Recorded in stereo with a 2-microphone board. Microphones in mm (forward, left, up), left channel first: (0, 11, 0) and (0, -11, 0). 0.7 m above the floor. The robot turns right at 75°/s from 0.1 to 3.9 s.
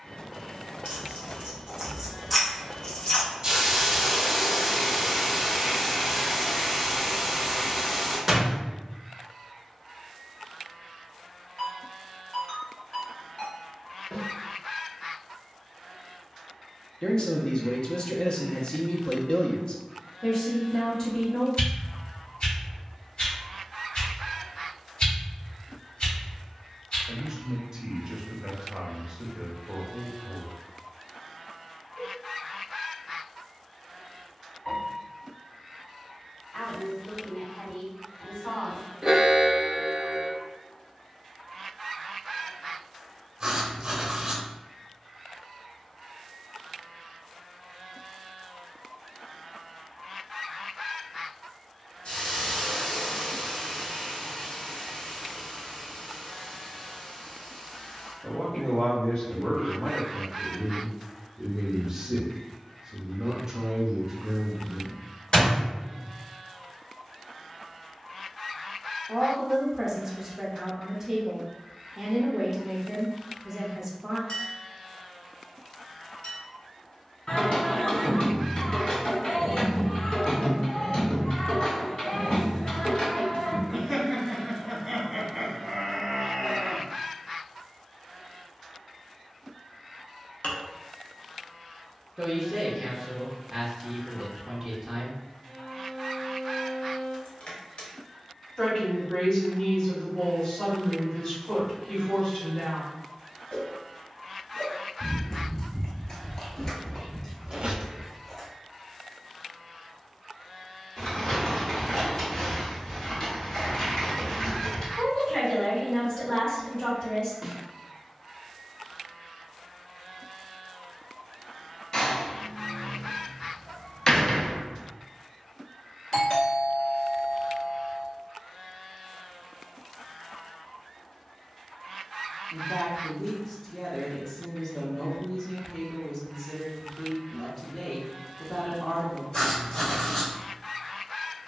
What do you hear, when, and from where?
0.8 s tearing paper: 75° right (ahead or behind), 0.8 m; by 3.3 s 75° left (ahead or behind), 0.8 m
3.4 s a hiss: 30° right, 0.8 m; by 8.2 s 5° left, 0.8 m
8.3 s a door slam: 15° right (ahead or behind), 0.7 m
11.6 s a ringtone: 40° left (ahead or behind), 1.6 m
14.1 s a snare drum: 15° left (ahead or behind), 0.9 m
17.0 s a man speaking: 40° left (ahead or behind), 0.6 m
20.2 s a woman speaking: 25° left (ahead or behind), 1.2 m
21.6 s a whoosh: 60° left (ahead or behind), 1.3 m
27.1 s a man speaking: 30° right (ahead or behind), 0.6 m
32.0 s a cowbell: 50° left (ahead or behind), 1.2 m
34.6 s a piano: 35° left (ahead or behind), 1.5 m
36.5 s a woman speaking: 45° left (ahead or behind), 1.8 m
39.0 s an alarm: 30° right (ahead or behind), 0.8 m
43.4 s writing: 35° right (ahead or behind), 0.6 m
52.0 s a hiss: 60° left (ahead or behind), 1.3 m
58.2 s a man speaking: 50° left (ahead or behind), 1.2 m
60.1 s a man speaking: 20° right (ahead or behind), 0.6 m
65.3 s a door slam: 50° left (ahead or behind), 1.7 m
69.1 s a woman speaking: 15° right (ahead or behind), 0.6 m
74.3 s a clink: 50° left (ahead or behind), 1.0 m
77.3 s singing: 50° left (ahead or behind), 1.6 m
83.7 s laughter: 10° right (ahead or behind), 1.5 m
90.4 s dishes clattering: 70° left (ahead or behind), 0.6 m
92.2 s a man speaking: 10° right (ahead or behind), 0.6 m
95.5 s a violin: 50° left (ahead or behind), 1.7 m
97.2 s crushing: 70° left (ahead or behind), 0.9 m
98.6 s a woman speaking: 40° left (ahead or behind), 1.8 m
103.5 s a whoosh: 65° left (ahead or behind), 0.8 m
105.0 s running footsteps: 25° left (ahead or behind), 0.9 m; by 108.5 s 10° left (ahead or behind), 1.4 m
107.5 s a squeak: 65° right (ahead or behind), 0.5 m
111.0 s crumpling: 35° left (ahead or behind), 1.4 m
115.0 s a woman speaking: 40° left (ahead or behind), 1.8 m
117.4 s a snare drum: 10° right (ahead or behind), 0.5 m
121.9 s a door slam: 35° left (ahead or behind), 0.6 m
126.1 s a doorbell: 30° left (ahead or behind), 1.6 m
132.5 s a woman speaking: 20° left (ahead or behind), 0.6 m
139.3 s writing: 50° left (ahead or behind), 1.5 m